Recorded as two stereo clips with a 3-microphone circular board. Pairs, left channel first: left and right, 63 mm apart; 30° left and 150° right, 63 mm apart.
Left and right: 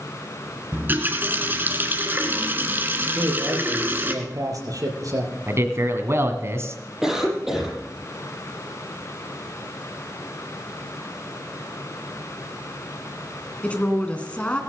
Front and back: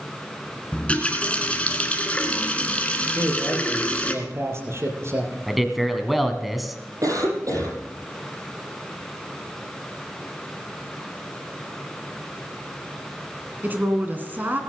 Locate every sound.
0.7 s a running tap: 35° right, 2.0 m
3.1 s a man speaking: 105° right, 5 m
5.5 s a man speaking: 60° right, 2 m
7.0 s a cough: 170° right, 8 m
13.6 s a woman speaking: 160° left, 2.5 m